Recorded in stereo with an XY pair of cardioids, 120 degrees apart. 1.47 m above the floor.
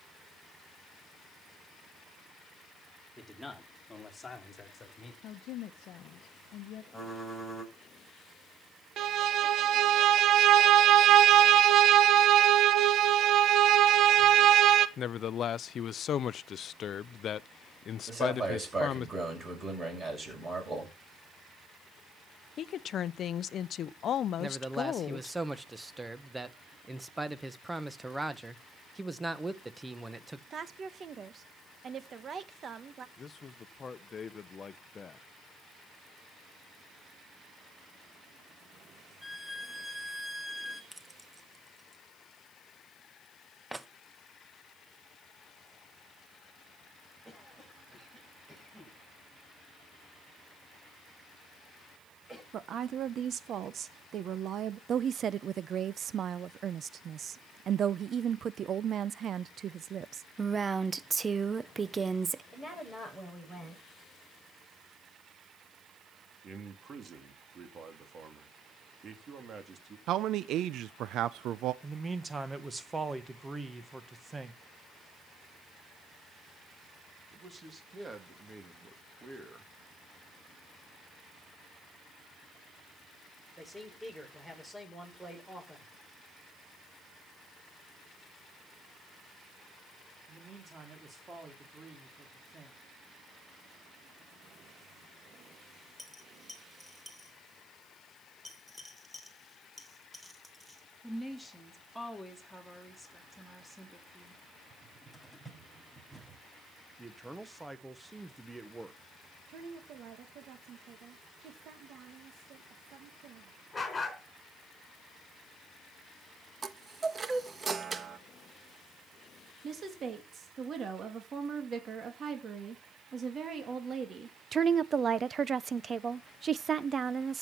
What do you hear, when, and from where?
3.2 s a man speaking: straight ahead, 3.5 m; by 5.1 s 30° left, 4 m
5.2 s a woman speaking: 65° left, 1.0 m
6.9 s typing on a keyboard: 5° left, 7.5 m
9.0 s a violin: 60° right, 1.0 m
15.0 s a man speaking: 50° left, 0.5 m
18.1 s a man speaking: 25° right, 7 m
22.6 s a woman speaking: 50° left, 0.6 m
24.4 s a man speaking: 15° right, 1.3 m
30.5 s a woman speaking: 40° right, 1.3 m
33.2 s a man speaking: 30° left, 1.2 m
39.2 s a violin: 5° right, 2.5 m
40.9 s keys jangling: 10° right, 1.0 m
47.2 s a cough: 10° right, 8 m
52.5 s a woman speaking: 55° right, 1.2 m
54.9 s a woman speaking: 50° right, 0.5 m
60.4 s a woman speaking: 25° right, 0.7 m
62.5 s a woman speaking: 10° right, 8.5 m
66.4 s a man speaking: 40° right, 2.5 m
70.1 s a man speaking: 70° right, 0.6 m
71.8 s a man speaking: 20° right, 1.5 m
77.3 s a man speaking: 25° right, 3 m
83.6 s a man speaking: 5° right, 6.5 m
90.3 s a man speaking: 30° right, 2.5 m
96.0 s a dropped coin: straight ahead, 3 m
101.0 s a woman speaking: straight ahead, 3.5 m
104.7 s a cupboard door: 5° right, 8 m
107.0 s a man speaking: 10° right, 1.3 m
109.5 s a woman speaking: 65° right, 2 m
113.7 s a dog barking: 20° left, 5 m
116.6 s a chime: 30° right, 1.3 m
119.6 s a woman speaking: 45° right, 2.5 m
124.5 s a woman speaking: 35° right, 0.8 m